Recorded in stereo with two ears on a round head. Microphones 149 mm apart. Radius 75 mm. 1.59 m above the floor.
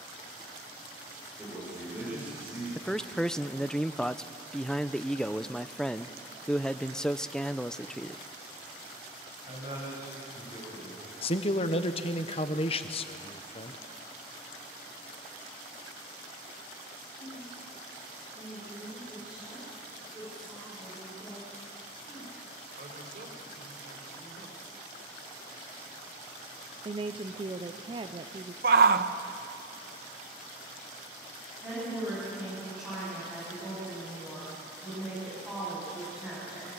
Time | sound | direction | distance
1.4 | a man speaking | 10° right (ahead or behind) | 6.5 m
2.8 | a man speaking | 5° left (ahead or behind) | 0.5 m
9.5 | a man speaking | 30° right (ahead or behind) | 8 m
11.2 | a man speaking | 35° left (ahead or behind) | 1.0 m
17.2 | a woman speaking | 25° right (ahead or behind) | 7 m
22.8 | a man speaking | 65° right (ahead or behind) | 5 m
26.9 | a woman speaking | 30° right (ahead or behind) | 0.6 m
28.6 | a shout | 65° right (ahead or behind) | 1.1 m
31.6 | a woman speaking | 10° right (ahead or behind) | 9.5 m